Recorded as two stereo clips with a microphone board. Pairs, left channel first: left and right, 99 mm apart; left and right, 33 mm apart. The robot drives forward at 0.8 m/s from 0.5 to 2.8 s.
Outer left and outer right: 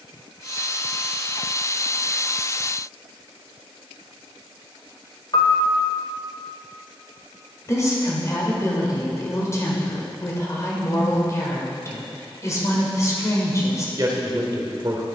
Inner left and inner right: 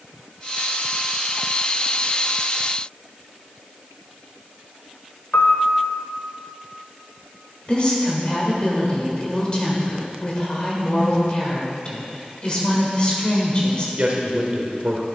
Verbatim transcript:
This compatibility of ill-temper with high moral character is one of the strangest. You have to be looking for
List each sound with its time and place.
5.3 s a piano: 55° left (ahead or behind), 0.7 m
7.7 s a woman speaking: 30° left (ahead or behind), 1.7 m
14.0 s a man speaking: 40° right (ahead or behind), 1.1 m